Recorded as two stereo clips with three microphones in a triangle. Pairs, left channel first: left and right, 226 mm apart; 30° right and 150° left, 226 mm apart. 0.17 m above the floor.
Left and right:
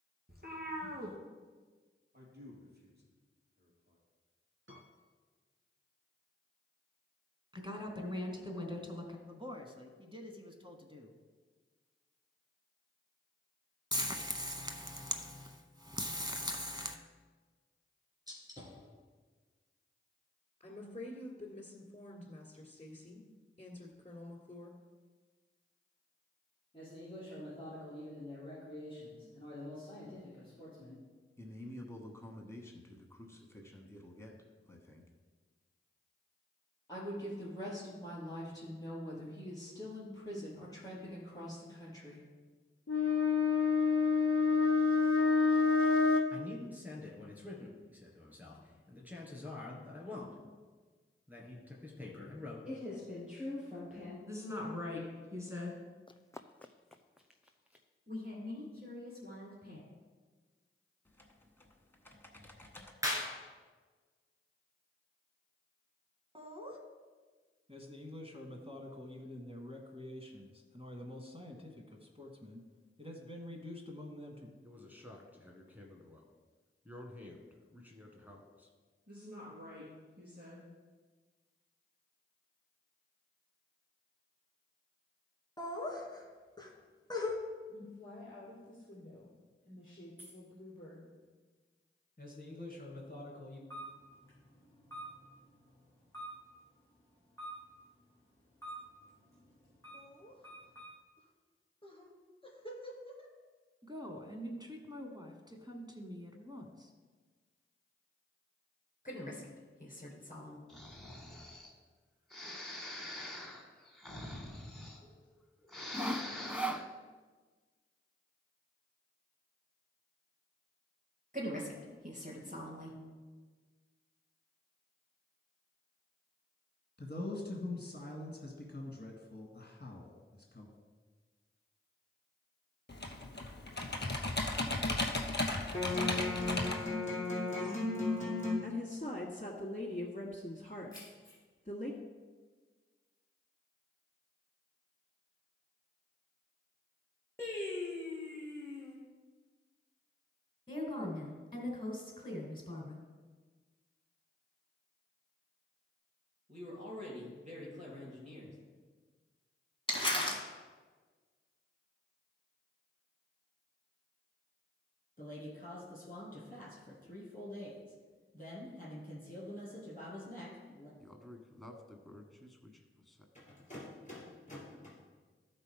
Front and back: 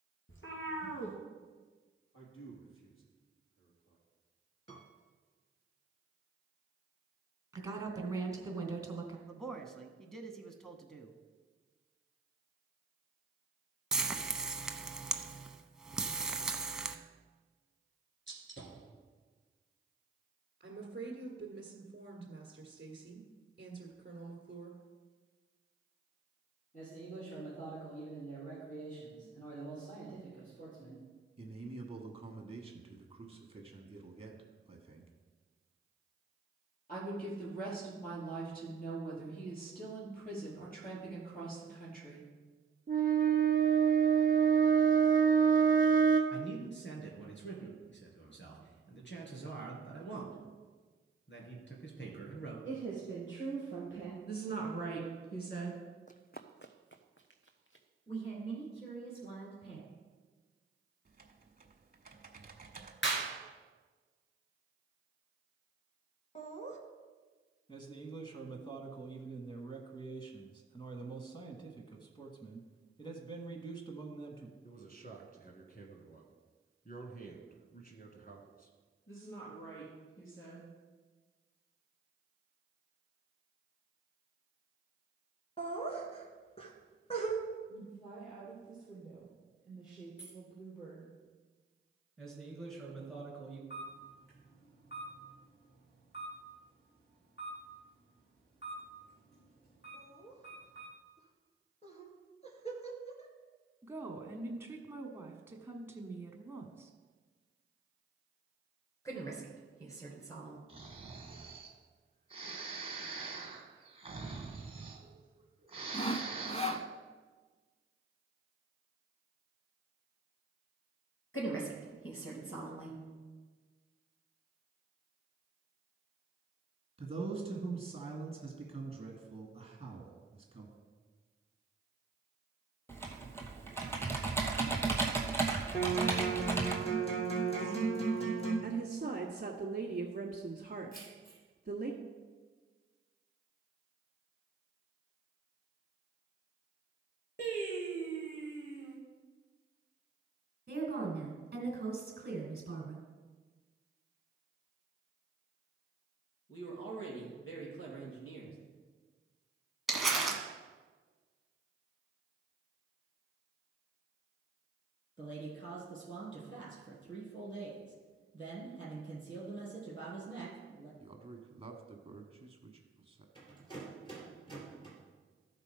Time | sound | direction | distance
0.3 | a cat meowing | 50° right | 2.0 m
2.1 | a man speaking | 50° right | 3.5 m
4.7 | a piano | 90° right | 3 m
7.5 | a woman speaking | 145° right | 1.4 m
9.3 | a man speaking | 115° right | 1.0 m
13.9 | frying | 125° right | 0.6 m
18.3 | a gunshot | 20° right | 2.5 m
20.6 | a woman speaking | 135° left | 1.6 m
26.7 | a man speaking | 25° left | 4.5 m
31.4 | a man speaking | 150° left | 1.2 m
36.9 | a woman speaking | 15° left | 4.5 m
42.9 | a flute | 100° left | 1.0 m
46.3 | a man speaking | 10° right | 2.5 m
52.6 | a woman speaking | 5° right | 4 m
54.3 | a woman speaking | 15° right | 2 m
56.1 | running footsteps | 20° left | 0.6 m
58.1 | a woman speaking | 85° right | 2 m
61.0 | typing on a keyboard | 165° left | 1.0 m
63.0 | a clap | 15° right | 2 m
66.3 | laughter | 45° right | 1.4 m
67.7 | a man speaking | 70° right | 1.2 m
74.6 | a man speaking | 10° right | 1.5 m
79.1 | a woman speaking | 50° right | 3.5 m
85.6 | laughter | 25° left | 2 m
87.7 | a woman speaking | 40° left | 2.5 m
90.2 | keys jangling | 10° right | 2.0 m
92.2 | a man speaking | 60° left | 2.5 m
93.7 | a camera shutter | 15° left | 5 m
99.9 | laughter | 25° left | 2.5 m
103.8 | a woman speaking | 140° right | 1.2 m
109.0 | a woman speaking | 45° left | 2.5 m
110.7 | snoring | 175° left | 1.5 m
115.9 | sawing | 10° right | 0.5 m
121.3 | a woman speaking | 40° right | 3.5 m
127.0 | a man speaking | 95° left | 1.9 m
132.9 | typing on a keyboard | 50° left | 1.2 m
135.7 | a guitar | 30° left | 3 m
138.6 | a woman speaking | 125° left | 1.4 m
140.9 | keys jangling | 15° left | 4 m
147.4 | singing | 10° left | 3.5 m
150.7 | a woman speaking | 145° left | 2 m
156.5 | a man speaking | 35° right | 4 m
159.9 | crumpling | 60° left | 1.8 m
165.2 | a man speaking | 35° left | 4.5 m
171.0 | a man speaking | straight behind | 1.1 m
173.3 | a rattle | 35° left | 3 m